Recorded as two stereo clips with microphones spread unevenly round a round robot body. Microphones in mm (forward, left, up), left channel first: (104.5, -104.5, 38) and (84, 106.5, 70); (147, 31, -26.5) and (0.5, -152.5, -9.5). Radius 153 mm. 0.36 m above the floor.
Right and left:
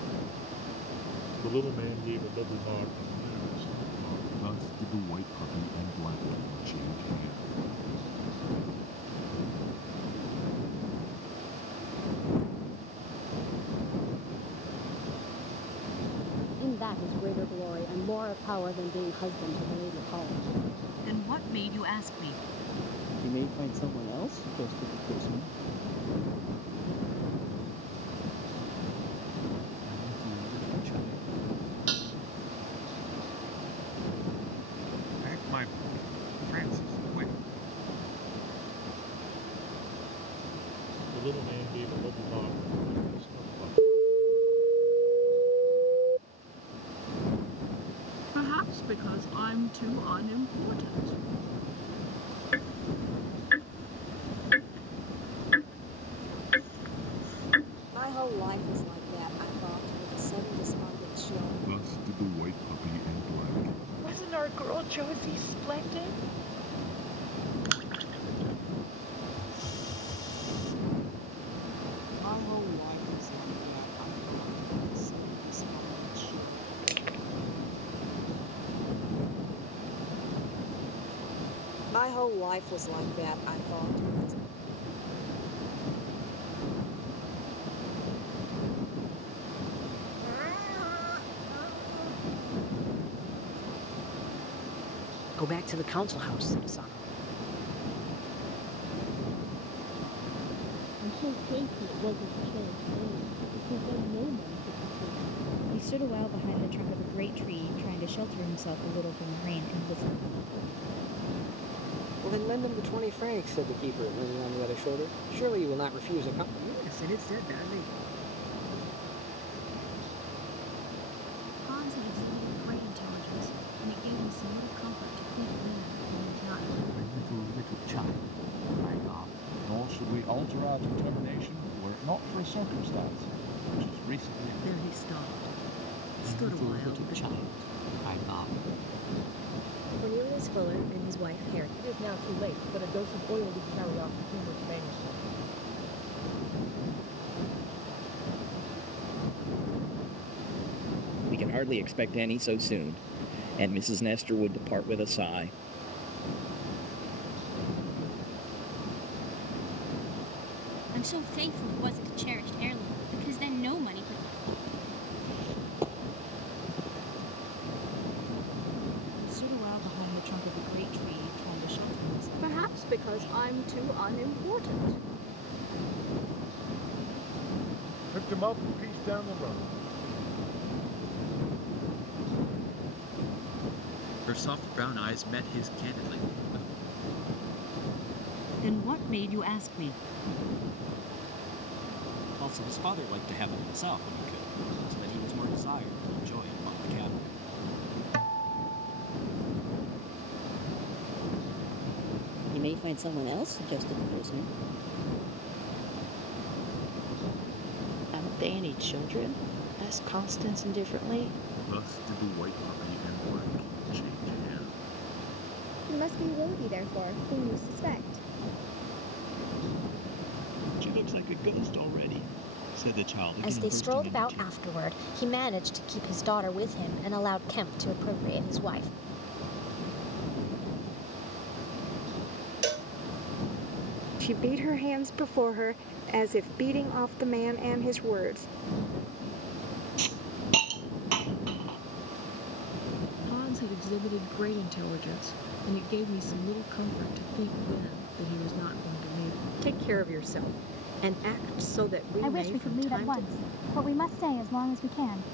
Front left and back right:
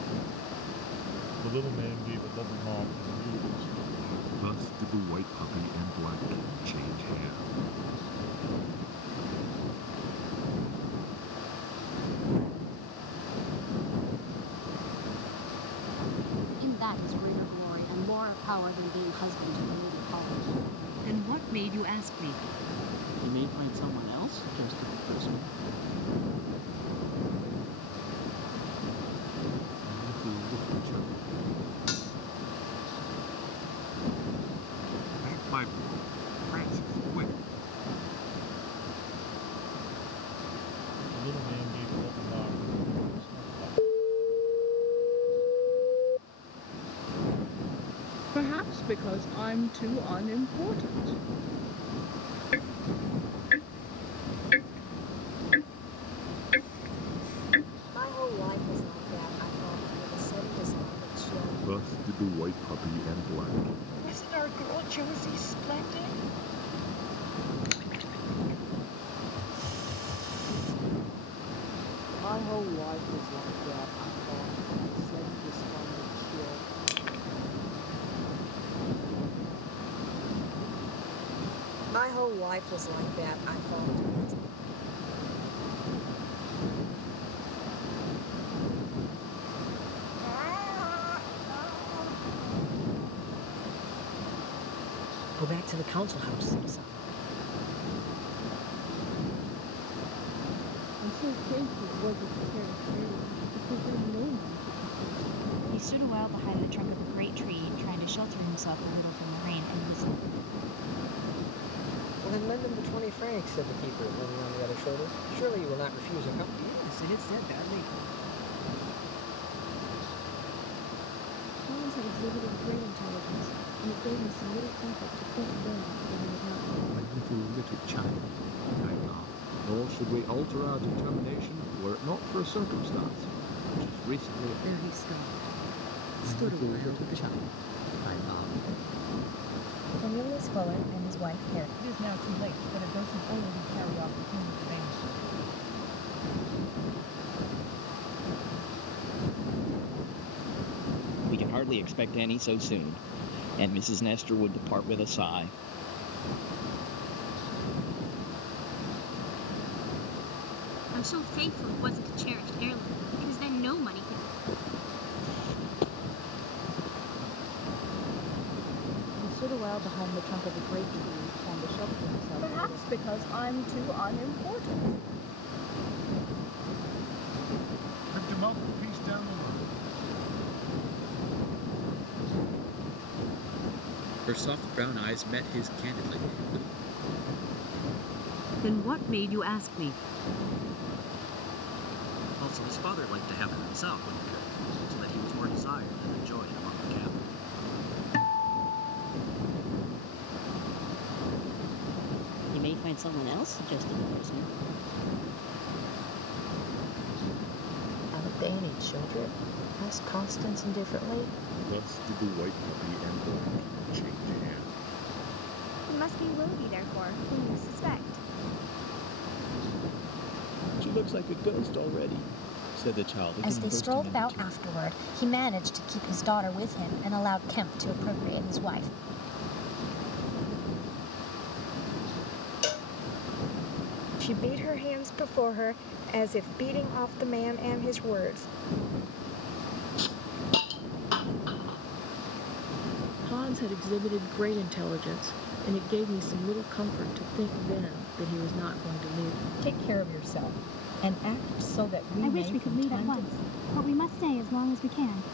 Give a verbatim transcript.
The little man gave a double knock on the knees. Thus did the white puppy and black kitten change hands. And that is greater glory and more power than being husband to the Lady Holly. Then what made you ask me? You may find someone else thirsty for Christmas. And the fool looked at each other. Pack my boy, Francis, quick. The little man gave a double knock on the snuff box. Perhaps because I'm too unimportant. My whole life was like that, I thought, with a sudden despondent chill. Thus did the white puppy and black. Wasn't our girl Josie splendid? My whole life was like that, with a sudden despondent chill. My whole life was like that, I thought. Go back to the council house, son. I'm so thankful it wasn't the cherished heirloom, because then no one could be taken. He stood a while behind the trunk of a great tree, trying to shelter himself a little from the rain, and listened. Well, then lend him the twenty francs, said the keeper, leaning on the other shoulder. Surely you will not refuse a company. Yes, and it's dead badly. Hans had exhibited great intelligence, and it gave me some little comfort to think of him when he was not here. My little, little child, I thought, nor should we alter our determination were it not for a circumstance, which has recently... There he stopped. Stood a while. Little child, I thought. Cornelius Fuller and his wife, Harry. It is now too late, but a dose of oil will carry off the fume of the manuscript. We can hardly expect Annie so soon, and Missus Nestor would depart with a sigh. I'm so thankful it wasn't a cherished heirloom, because then no money could... He stood a while behind the trunk of a great tree, trying to shelter himself. Perhaps because I'm too unimportant. Picked him up a piece down the road. Her soft brown eyes met his candidly. Then what made you ask me? Also, his father liked to have it himself when he could, so that he was more desired and enjoyed among the cattle. You may find someone else, suggested the prisoner. Haven't they any children? Asked Constance indifferently. Thus did the white puppy and black change hands. It must be Willoughby, therefore, whom you suspect. She looks like a ghost already, said the child. As they strolled about afterward, he managed to keep his daughter with him and allowed Kemp to appropriate his wife. She beat her hands before her, as if beating off the man and his words. Hans had exhibited great intelligence, and it gave me some little comfort to think then that he was not going to leave. Take care of yourself, and act so that we I may wish we could leave at once, but we must stay as long as we can.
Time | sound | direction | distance
1.4 | a man speaking | 130° right | ?
4.4 | a man speaking | 155° right | ?
16.6 | a woman speaking | 165° right | ?
21.1 | a woman speaking | 80° right | ?
23.2 | a woman speaking | 165° right | ?
29.9 | a man speaking | 155° left | ?
31.9 | dishes clattering | 95° left | ?
35.2 | a man speaking | 80° left | ?
41.1 | a man speaking | 160° left | ?
43.8 | an alarm | 85° left | ?
48.4 | a woman speaking | 140° left | ?
52.5 | ticking | 5° right | ?
57.9 | a woman speaking | 50° left | ?
61.6 | a man speaking | 150° left | ?
64.0 | a woman speaking | 10° left | ?
67.7 | a splash | 95° left | ?
69.4 | a hiss | 125° right | ?
72.2 | a woman speaking | 130° left | ?
76.8 | crushing | 45° left | ?
81.9 | a woman speaking | 105° right | ?
90.2 | crying | 60° left | ?
95.4 | a man speaking | 140° right | ?
101.0 | a woman speaking | 165° left | ?
105.7 | a woman speaking | 155° right | ?
112.2 | a man speaking | 45° left | ?
116.5 | a man speaking | 75° left | ?
121.6 | a woman speaking | 125° left | ?
126.9 | a man speaking | straight behind | ?
129.6 | a man speaking | 160° left | ?
134.7 | a woman speaking | 105° right | ?
136.2 | a man speaking | 115° left | ?
140.0 | a woman speaking | 125° left | ?
141.8 | a woman speaking | 170° left | ?
151.3 | a man speaking | 45° left | ?
160.9 | a woman speaking | 45° left | ?
164.2 | footsteps | 120° left | ?
169.2 | a woman speaking | 135° left | ?
172.4 | a woman speaking | 125° left | ?
178.1 | a man speaking | straight behind | ?
184.3 | a man speaking | 90° right | ?
188.6 | a woman speaking | 30° right | ?
192.4 | a man speaking | 40° left | ?
198.1 | a guitar | 110° left | ?
202.5 | a woman speaking | 30° left | ?
208.1 | a woman speaking | 85° left | ?
211.7 | a man speaking | 80° right | ?
215.9 | a woman speaking | 40° left | ?
220.8 | a man speaking | 115° left | ?
223.4 | a woman speaking | 20° right | ?
232.6 | a cowbell | 50° left | ?
234.2 | a woman speaking | 60° left | ?
240.0 | a hiss | 105° left | ?
243.3 | a woman speaking | 45° right | ?
249.6 | a woman speaking | 110° left | ?
252.2 | a woman speaking | 10° right | ?